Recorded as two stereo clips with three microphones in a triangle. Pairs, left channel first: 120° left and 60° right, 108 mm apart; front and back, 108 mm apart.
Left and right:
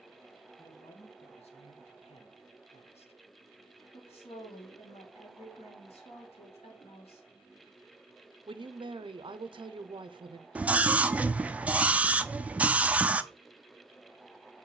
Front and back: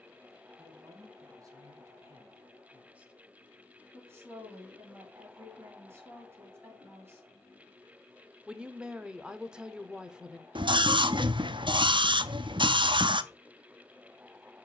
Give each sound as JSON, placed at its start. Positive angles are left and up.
{"t": 0.6, "sound": "a man speaking", "azimuth_deg": 130, "distance_m": 2.5}
{"t": 3.9, "sound": "a woman speaking", "azimuth_deg": 115, "distance_m": 3.0}
{"t": 8.5, "sound": "a woman speaking", "azimuth_deg": -95, "distance_m": 0.7}
{"t": 10.6, "sound": "a scream", "azimuth_deg": -135, "distance_m": 0.6}